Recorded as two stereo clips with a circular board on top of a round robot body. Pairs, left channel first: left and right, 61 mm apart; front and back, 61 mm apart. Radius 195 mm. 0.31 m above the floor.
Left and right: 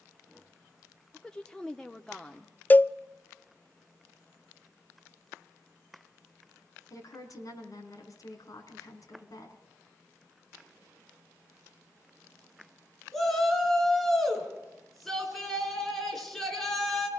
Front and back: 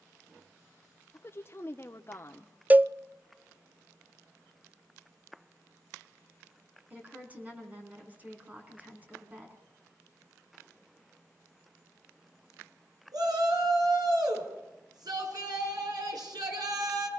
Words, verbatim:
How could you tell me they were gone? It occurred to none of them that it was three o'clock and time to go to bed. Woo! Sophie! Sugar!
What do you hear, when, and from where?
1.1 s a woman speaking: 15° left, 1.4 m
2.7 s a cowbell: 135° left, 0.6 m
6.9 s a woman speaking: 115° left, 4.5 m
13.1 s a shout: 175° left, 7 m